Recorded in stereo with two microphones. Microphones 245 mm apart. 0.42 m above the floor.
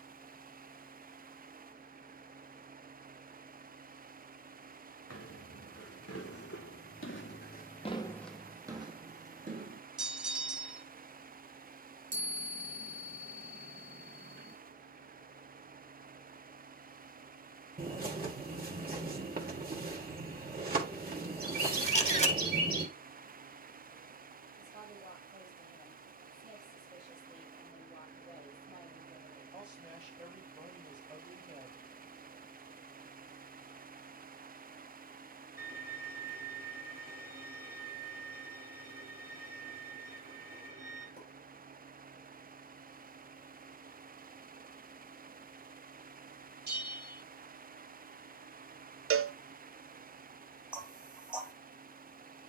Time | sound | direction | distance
5.1 | footsteps | 80° left | 1.9 m
10.0 | a bell | 5° right (ahead or behind) | 0.5 m
12.1 | a chime | 50° right (ahead or behind) | 4 m
17.8 | a bird | 35° right (ahead or behind) | 1.7 m
21.9 | a camera shutter | 25° left (ahead or behind) | 0.9 m
24.6 | a woman speaking | 20° right (ahead or behind) | 6.5 m
29.5 | a man speaking | 20° right (ahead or behind) | 6.5 m
35.6 | a violin | 10° right (ahead or behind) | 6 m
41.2 | a pop | 25° right (ahead or behind) | 5 m
46.7 | a bell | 40° right (ahead or behind) | 1.7 m
49.1 | a cowbell | 60° right (ahead or behind) | 0.6 m
50.7 | knocking | 5° right (ahead or behind) | 1.2 m